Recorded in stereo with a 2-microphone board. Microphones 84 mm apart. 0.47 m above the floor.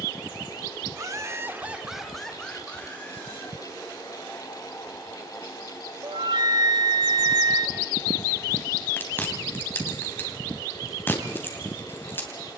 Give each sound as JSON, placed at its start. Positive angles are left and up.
{"t": 1.0, "sound": "laughter", "side_deg": -40, "distance_m": 1.6}
{"t": 6.0, "sound": "a flute", "side_deg": -60, "distance_m": 1.1}
{"t": 9.0, "sound": "chewing", "side_deg": 25, "distance_m": 3.0}